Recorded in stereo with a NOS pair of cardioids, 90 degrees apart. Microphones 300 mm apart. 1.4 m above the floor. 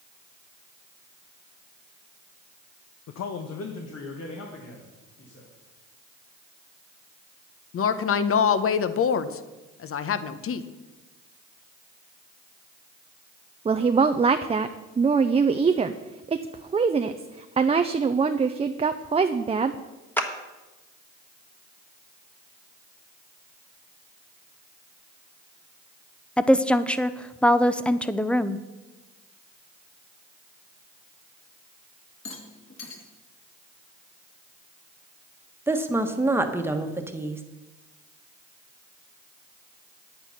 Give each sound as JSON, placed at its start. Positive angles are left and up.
{"t": 3.1, "sound": "a man speaking", "azimuth_deg": 60, "distance_m": 0.8}
{"t": 7.7, "sound": "a woman speaking", "azimuth_deg": 50, "distance_m": 0.8}
{"t": 13.7, "sound": "a woman speaking", "azimuth_deg": -20, "distance_m": 0.5}
{"t": 20.2, "sound": "a clap", "azimuth_deg": 5, "distance_m": 1.3}
{"t": 26.4, "sound": "a woman speaking", "azimuth_deg": 5, "distance_m": 0.6}
{"t": 32.2, "sound": "a rattle", "azimuth_deg": 45, "distance_m": 2.5}
{"t": 35.7, "sound": "a woman speaking", "azimuth_deg": -5, "distance_m": 1.3}